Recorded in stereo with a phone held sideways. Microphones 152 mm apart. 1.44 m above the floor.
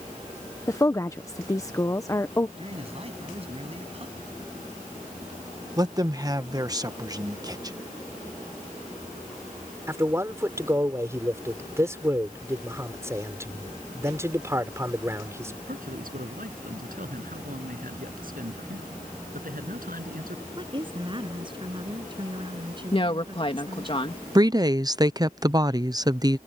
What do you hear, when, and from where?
0.7 s a woman speaking: 20° left (ahead or behind)
2.6 s a man speaking: 40° right (ahead or behind)
5.8 s a man speaking: 25° right (ahead or behind)
9.9 s a man speaking: 20° right (ahead or behind)
15.7 s a man speaking: 65° right (ahead or behind)
20.6 s a woman speaking: 30° right (ahead or behind)
22.9 s a woman speaking: 35° left (ahead or behind)
24.4 s a woman speaking: 25° right (ahead or behind)